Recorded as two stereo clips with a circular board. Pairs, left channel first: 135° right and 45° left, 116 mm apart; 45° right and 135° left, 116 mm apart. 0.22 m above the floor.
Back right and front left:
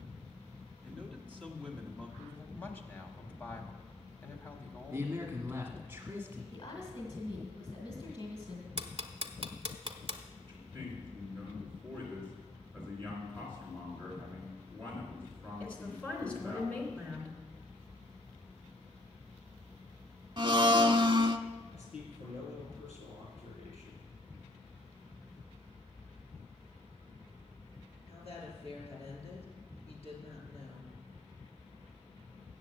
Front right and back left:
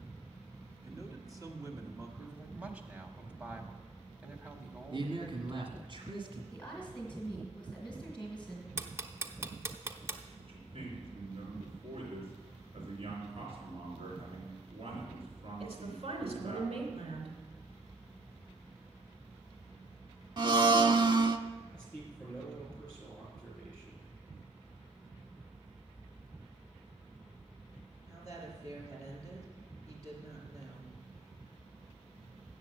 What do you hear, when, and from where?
0.8 s a man speaking: 150° left, 1.6 m
2.2 s a man speaking: 170° right, 1.0 m
4.9 s a man speaking: 110° left, 1.7 m
6.5 s a woman speaking: 120° right, 2 m
8.8 s ticking: 70° left, 0.8 m
10.4 s a man speaking: 155° left, 3 m
15.6 s a woman speaking: 145° left, 3 m
20.4 s a blender: 90° left, 0.5 m
21.7 s a man speaking: 125° right, 5 m
28.1 s a woman speaking: 165° right, 4 m